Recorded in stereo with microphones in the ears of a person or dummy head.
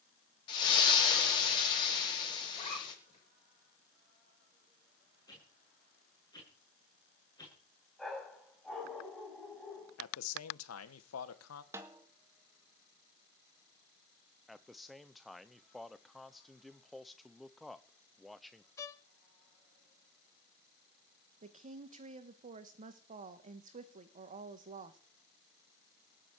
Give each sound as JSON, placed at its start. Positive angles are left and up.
{"t": 0.5, "sound": "a splash", "side_deg": 25, "distance_m": 4.0}
{"t": 2.5, "sound": "a zipper", "side_deg": 35, "distance_m": 7.0}
{"t": 5.3, "sound": "a whoosh", "side_deg": 25, "distance_m": 9.5}
{"t": 8.0, "sound": "a dog barking", "side_deg": 5, "distance_m": 4.0}
{"t": 10.0, "sound": "a man speaking", "side_deg": 85, "distance_m": 1.7}
{"t": 11.7, "sound": "a snare drum", "side_deg": -15, "distance_m": 1.6}
{"t": 14.5, "sound": "a man speaking", "side_deg": 0, "distance_m": 0.8}
{"t": 18.8, "sound": "a violin", "side_deg": 15, "distance_m": 0.7}
{"t": 21.4, "sound": "a woman speaking", "side_deg": -40, "distance_m": 1.4}